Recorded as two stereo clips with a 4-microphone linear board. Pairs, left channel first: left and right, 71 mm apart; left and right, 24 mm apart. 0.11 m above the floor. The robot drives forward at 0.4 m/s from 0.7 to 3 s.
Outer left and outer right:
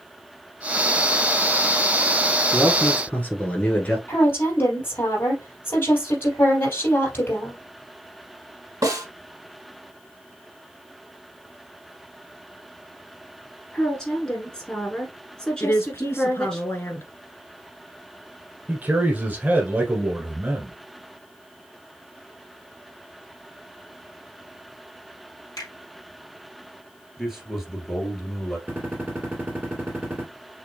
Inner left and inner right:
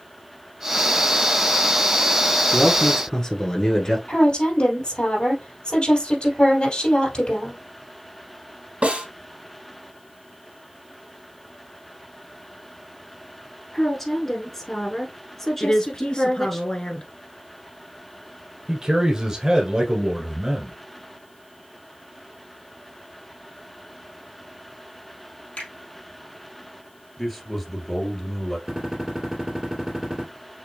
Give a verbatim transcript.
The ultimate constable, a new adjust. Her attendants, however, suggested to her that she ought to go. Her attendants, however, suggested to her that she... land. He carries his head like a lord of men. This was the golden leopard.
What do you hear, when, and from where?
2.5 s a man speaking: 25° left (ahead or behind), 1.3 m; by 4.0 s 20° left (ahead or behind), 1.4 m
4.1 s a woman speaking: 35° left (ahead or behind), 3.5 m
8.8 s a snare drum: 60° right (ahead or behind), 2.5 m
13.7 s a woman speaking: 10° left (ahead or behind), 1.2 m
15.6 s a woman speaking: 35° left (ahead or behind), 1.4 m
18.7 s a man speaking: 25° right (ahead or behind), 1.2 m
25.6 s a finger snap: 55° left (ahead or behind), 3.5 m
27.2 s a man speaking: 5° right (ahead or behind), 2 m
28.7 s a gunshot: 30° right (ahead or behind), 1.9 m